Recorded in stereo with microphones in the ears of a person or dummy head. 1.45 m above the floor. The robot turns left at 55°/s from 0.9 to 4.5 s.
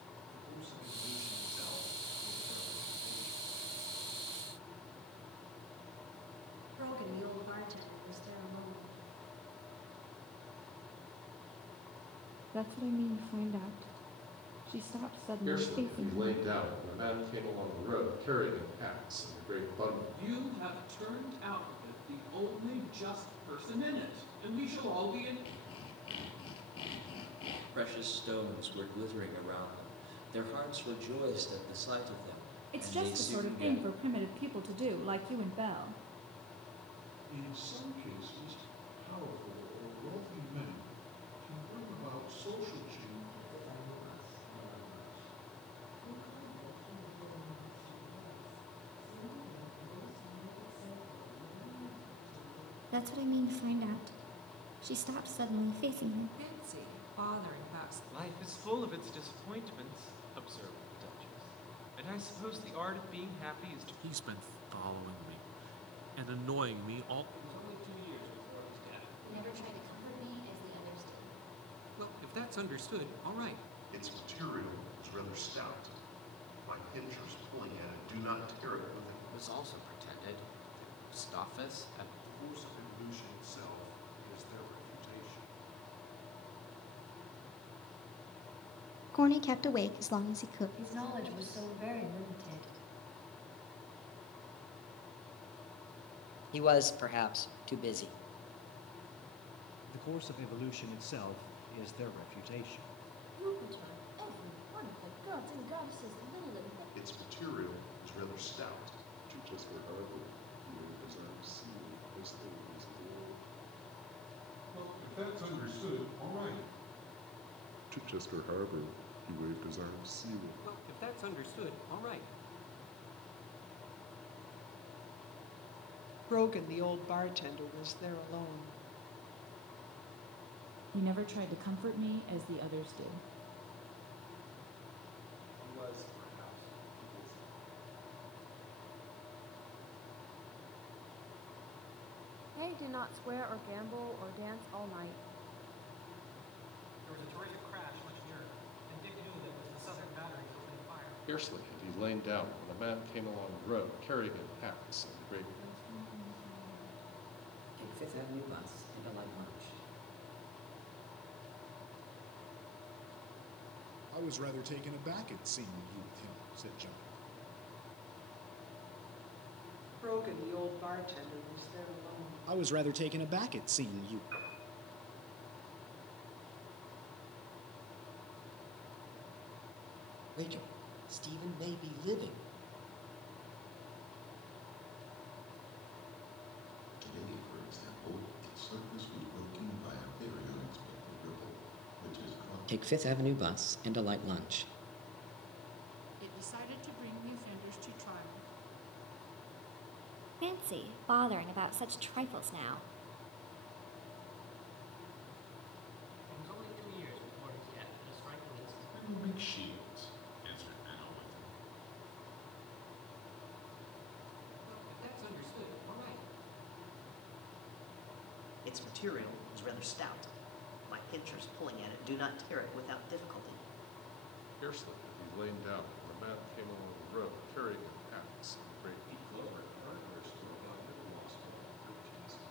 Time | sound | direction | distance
0.3 | a man speaking | 140° right | 8 m
6.8 | a woman speaking | 65° right (ahead or behind) | 8.5 m
12.5 | a woman speaking | 15° right (ahead or behind) | 0.6 m
15.4 | a man speaking | 15° right (ahead or behind) | 5 m
20.1 | a woman speaking | 55° right (ahead or behind) | 3.5 m
25.4 | sawing | 40° left (ahead or behind) | 4.5 m
27.8 | a man speaking | 60° right (ahead or behind) | 3.5 m
32.7 | a woman speaking | 40° right (ahead or behind) | 0.9 m
37.3 | a man speaking | 30° right (ahead or behind) | 5.5 m
43.3 | a man speaking | 20° left (ahead or behind) | 9 m
46.0 | a woman speaking | 35° left (ahead or behind) | 7.5 m
52.9 | a woman speaking | 65° right (ahead or behind) | 1.6 m
56.4 | a woman speaking | 65° right (ahead or behind) | 2 m
58.1 | a man speaking | 10° right (ahead or behind) | 2.5 m
64.0 | a man speaking | 75° right (ahead or behind) | 0.7 m
67.3 | a man speaking | 45° right (ahead or behind) | 7.5 m
69.2 | a woman speaking | 50° right (ahead or behind) | 5.5 m
72.0 | a man speaking | 70° right (ahead or behind) | 1.4 m
73.9 | a man speaking | 90° right | 6 m
79.2 | a man speaking | 65° left (ahead or behind) | 2.5 m
82.2 | a man speaking | 85° left | 3.5 m
89.1 | a woman speaking | 25° left (ahead or behind) | 1.0 m
90.8 | a woman speaking | 15° right (ahead or behind) | 5 m
96.5 | a man speaking | 55° left (ahead or behind) | 1.3 m
99.9 | a man speaking | 70° left (ahead or behind) | 0.9 m
103.4 | a woman speaking | 30° right (ahead or behind) | 2.5 m
107.0 | a man speaking | 85° left | 3 m
109.3 | a man speaking | 25° right (ahead or behind) | 3.5 m
114.7 | a man speaking | centre (ahead or behind) | 6.5 m
117.9 | a man speaking | 60° right (ahead or behind) | 1.3 m
120.6 | a man speaking | 35° left (ahead or behind) | 1.6 m
126.3 | a woman speaking | 55° left (ahead or behind) | 1.5 m
130.9 | a woman speaking | 70° right (ahead or behind) | 0.8 m
135.6 | a man speaking | 5° right (ahead or behind) | 6.5 m
142.6 | a woman speaking | 25° right (ahead or behind) | 0.8 m
147.1 | a man speaking | 20° right (ahead or behind) | 6 m
151.3 | a man speaking | 45° left (ahead or behind) | 2 m
155.6 | a woman speaking | 30° left (ahead or behind) | 9.5 m
157.8 | a man speaking | 55° right (ahead or behind) | 3 m
164.1 | a man speaking | 45° right (ahead or behind) | 1.3 m
170.0 | a woman speaking | 5° right (ahead or behind) | 5 m
172.5 | a man speaking | 35° right (ahead or behind) | 0.7 m
174.3 | a piano | 75° right (ahead or behind) | 5.5 m
180.4 | a man speaking | 20° right (ahead or behind) | 1.9 m
187.0 | a man speaking | 60° left (ahead or behind) | 9.5 m
192.7 | a man speaking | 35° right (ahead or behind) | 1.1 m
196.2 | a woman speaking | 75° right (ahead or behind) | 1.5 m
200.4 | a woman speaking | 40° right (ahead or behind) | 0.8 m
206.3 | a man speaking | 15° right (ahead or behind) | 5.5 m
208.9 | a man speaking | 85° left | 7 m
214.7 | a man speaking | 40° right (ahead or behind) | 7.5 m
218.7 | a man speaking | 75° left (ahead or behind) | 3 m
224.6 | a man speaking | 75° left (ahead or behind) | 2 m
229.1 | a man speaking | 50° right (ahead or behind) | 8 m